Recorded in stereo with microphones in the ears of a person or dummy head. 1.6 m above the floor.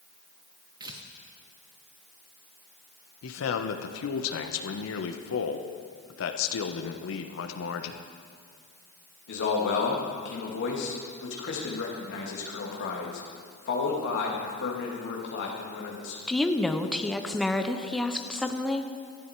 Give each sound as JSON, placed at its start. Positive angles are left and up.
{"t": 0.8, "sound": "tearing paper", "side_deg": -20, "distance_m": 1.3}
{"t": 3.2, "sound": "a man speaking", "side_deg": 80, "distance_m": 1.1}
{"t": 9.3, "sound": "a man speaking", "side_deg": 65, "distance_m": 2.5}
{"t": 16.3, "sound": "a woman speaking", "side_deg": 5, "distance_m": 0.7}